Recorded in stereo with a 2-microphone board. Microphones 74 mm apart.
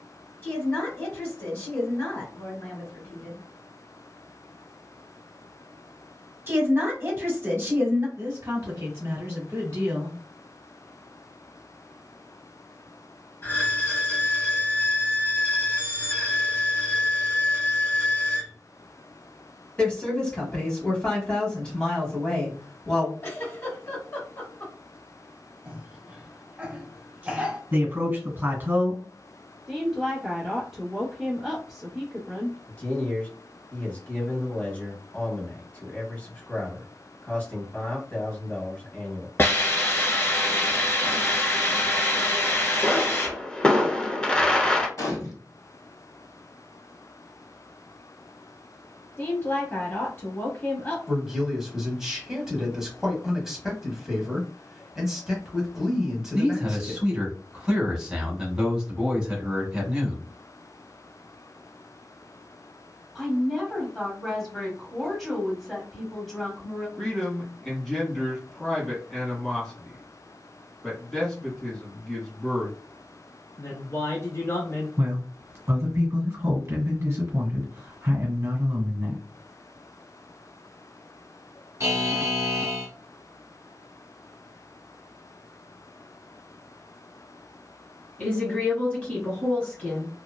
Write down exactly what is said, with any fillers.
She is not interested. She is not, Lord Lambeth repeated. She is not interested. She is not. This complicates matters a good deal. Their service companies were five thousand miles away, while they approached the plateau. Seemed like I'd ought to woke him up so he could run. For ten years, he has given the Ledger Almanac to every subscriber, costing five thousand dollars annually. Seemed like I'd ought to woke him up. Vergilius was enchanted at this quite unexpected favor and stepped with glee into the These had a sweeter, clearer sound than those the boys had heard at noon. I never thought raspberry cordial would set people drunk, Marilla. Freedom engenders private animosity, but despotism gives birth. Then why did you not mention? Well, other people have hoped and been disappointed. I am not alone in that. It is agreeable to keep a whole skin.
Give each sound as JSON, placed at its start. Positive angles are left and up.
{"t": 0.4, "sound": "a woman speaking", "side_deg": 30, "distance_m": 1.7}
{"t": 6.5, "sound": "a woman speaking", "side_deg": -35, "distance_m": 1.2}
{"t": 8.2, "sound": "a woman speaking", "side_deg": -35, "distance_m": 1.1}
{"t": 13.4, "sound": "a violin", "side_deg": 30, "distance_m": 1.6}
{"t": 19.8, "sound": "a woman speaking", "side_deg": 15, "distance_m": 1.3}
{"t": 23.2, "sound": "a giggle", "side_deg": 40, "distance_m": 1.1}
{"t": 25.6, "sound": "a cough", "side_deg": -20, "distance_m": 1.1}
{"t": 27.7, "sound": "a man speaking", "side_deg": -25, "distance_m": 1.6}
{"t": 29.7, "sound": "a woman speaking", "side_deg": -5, "distance_m": 0.9}
{"t": 32.7, "sound": "a man speaking", "side_deg": 25, "distance_m": 1.1}
{"t": 39.4, "sound": "a hiss", "side_deg": 35, "distance_m": 1.0}
{"t": 42.8, "sound": "a pop", "side_deg": 10, "distance_m": 0.7}
{"t": 45.0, "sound": "a gunshot", "side_deg": 50, "distance_m": 1.1}
{"t": 49.2, "sound": "a woman speaking", "side_deg": 30, "distance_m": 1.1}
{"t": 51.1, "sound": "a man speaking", "side_deg": -5, "distance_m": 1.0}
{"t": 56.3, "sound": "a man speaking", "side_deg": -10, "distance_m": 1.3}
{"t": 63.1, "sound": "a woman speaking", "side_deg": 5, "distance_m": 1.4}
{"t": 67.0, "sound": "a man speaking", "side_deg": 5, "distance_m": 1.6}
{"t": 73.6, "sound": "a woman speaking", "side_deg": 45, "distance_m": 1.3}
{"t": 75.0, "sound": "a man speaking", "side_deg": -40, "distance_m": 1.4}
{"t": 81.8, "sound": "a buzzer", "side_deg": -45, "distance_m": 1.0}
{"t": 88.2, "sound": "a woman speaking", "side_deg": 20, "distance_m": 1.7}